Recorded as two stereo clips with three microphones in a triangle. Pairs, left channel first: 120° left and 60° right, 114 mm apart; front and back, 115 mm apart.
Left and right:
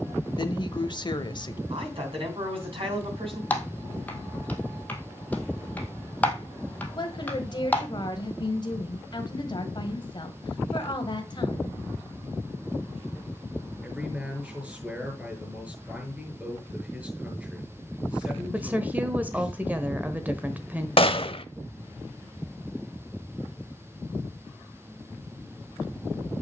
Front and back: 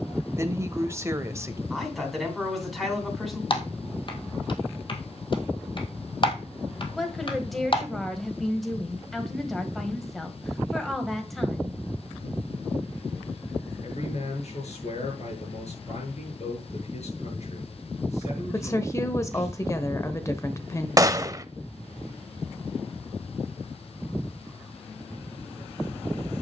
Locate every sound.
0.4 s a woman speaking: 125° left, 1.1 m
1.7 s a man speaking: 90° right, 3 m
3.5 s typing on a keyboard: 45° left, 1.8 m
7.0 s a woman speaking: 90° left, 1.6 m
13.8 s a man speaking: 20° left, 6 m
18.5 s a woman speaking: 5° right, 1.1 m
21.0 s a gunshot: 125° left, 0.7 m